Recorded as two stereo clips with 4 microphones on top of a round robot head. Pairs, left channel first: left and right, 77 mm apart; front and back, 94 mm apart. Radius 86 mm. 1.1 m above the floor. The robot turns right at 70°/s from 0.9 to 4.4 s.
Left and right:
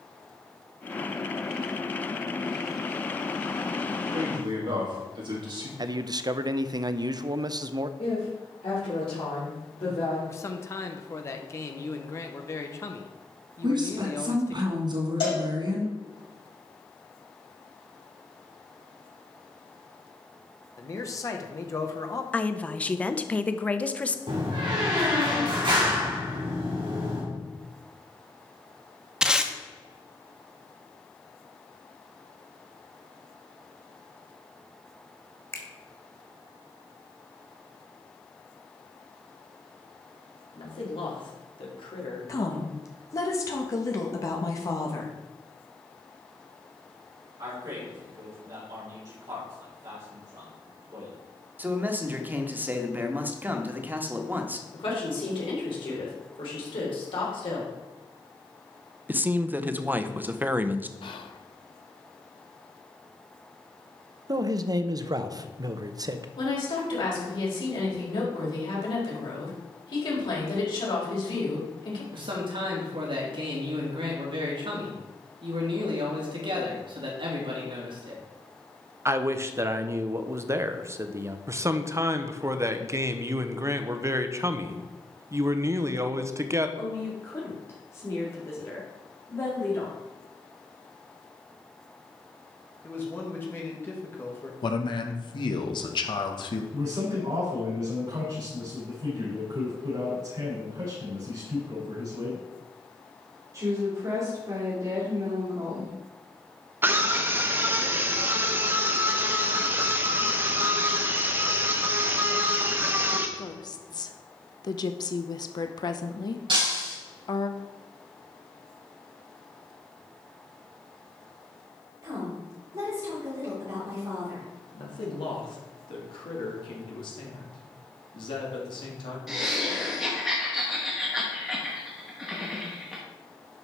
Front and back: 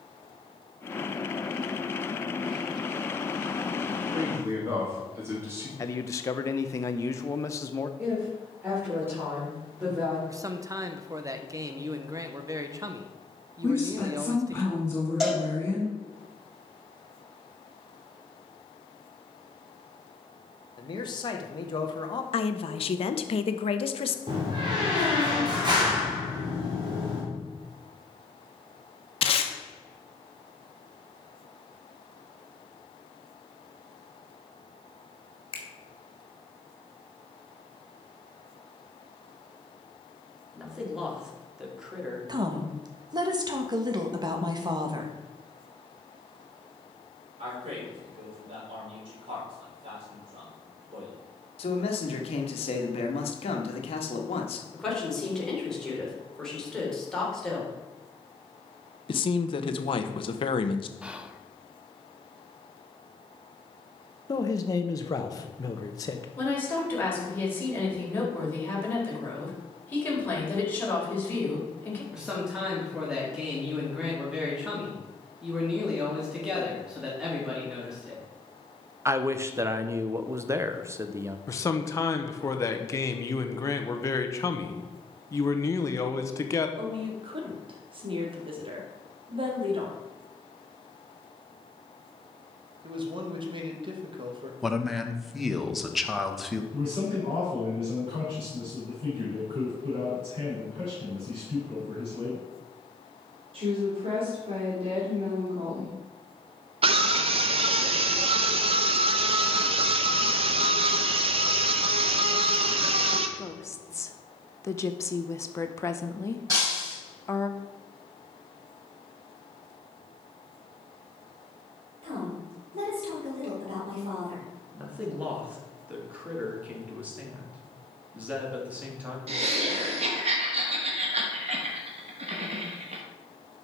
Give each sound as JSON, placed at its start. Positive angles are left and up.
{"t": 4.1, "sound": "a man speaking", "azimuth_deg": -130, "distance_m": 2.5}
{"t": 5.8, "sound": "a man speaking", "azimuth_deg": -55, "distance_m": 0.6}
{"t": 8.0, "sound": "a woman speaking", "azimuth_deg": 115, "distance_m": 3.0}
{"t": 10.3, "sound": "a man speaking", "azimuth_deg": 135, "distance_m": 1.1}
{"t": 13.6, "sound": "a woman speaking", "azimuth_deg": -65, "distance_m": 3.0}
{"t": 15.2, "sound": "a cowbell", "azimuth_deg": 95, "distance_m": 5.5}
{"t": 20.8, "sound": "a man speaking", "azimuth_deg": 40, "distance_m": 1.2}
{"t": 22.3, "sound": "a woman speaking", "azimuth_deg": 15, "distance_m": 1.0}
{"t": 24.3, "sound": "a door slam", "azimuth_deg": -125, "distance_m": 2.5}
{"t": 29.2, "sound": "tape being pulled", "azimuth_deg": -10, "distance_m": 1.3}
{"t": 35.5, "sound": "a finger snap", "azimuth_deg": 35, "distance_m": 2.5}
{"t": 40.5, "sound": "a man speaking", "azimuth_deg": 100, "distance_m": 3.0}
{"t": 42.3, "sound": "a woman speaking", "azimuth_deg": 140, "distance_m": 1.6}
{"t": 47.4, "sound": "a man speaking", "azimuth_deg": -140, "distance_m": 4.5}
{"t": 51.6, "sound": "a man speaking", "azimuth_deg": -25, "distance_m": 1.4}
{"t": 54.7, "sound": "a woman speaking", "azimuth_deg": 85, "distance_m": 4.0}
{"t": 59.1, "sound": "a man speaking", "azimuth_deg": -25, "distance_m": 0.9}
{"t": 61.0, "sound": "whispering", "azimuth_deg": 105, "distance_m": 1.2}
{"t": 64.3, "sound": "a man speaking", "azimuth_deg": -50, "distance_m": 0.9}
{"t": 66.4, "sound": "a woman speaking", "azimuth_deg": 70, "distance_m": 4.5}
{"t": 72.1, "sound": "a man speaking", "azimuth_deg": -95, "distance_m": 3.0}
{"t": 79.0, "sound": "a man speaking", "azimuth_deg": -130, "distance_m": 0.8}
{"t": 81.5, "sound": "a man speaking", "azimuth_deg": -45, "distance_m": 1.0}
{"t": 86.8, "sound": "a woman speaking", "azimuth_deg": 155, "distance_m": 2.0}
{"t": 92.8, "sound": "a man speaking", "azimuth_deg": 155, "distance_m": 1.8}
{"t": 94.6, "sound": "a man speaking", "azimuth_deg": 95, "distance_m": 1.5}
{"t": 96.7, "sound": "a man speaking", "azimuth_deg": -145, "distance_m": 5.5}
{"t": 103.5, "sound": "a woman speaking", "azimuth_deg": -145, "distance_m": 3.0}
{"t": 106.8, "sound": "a scream", "azimuth_deg": -155, "distance_m": 0.9}
{"t": 113.4, "sound": "a woman speaking", "azimuth_deg": 60, "distance_m": 0.8}
{"t": 116.5, "sound": "breaking glass", "azimuth_deg": -115, "distance_m": 5.0}
{"t": 122.0, "sound": "a woman speaking", "azimuth_deg": -145, "distance_m": 4.0}
{"t": 124.7, "sound": "a man speaking", "azimuth_deg": 110, "distance_m": 2.5}
{"t": 129.3, "sound": "laughter", "azimuth_deg": -175, "distance_m": 1.2}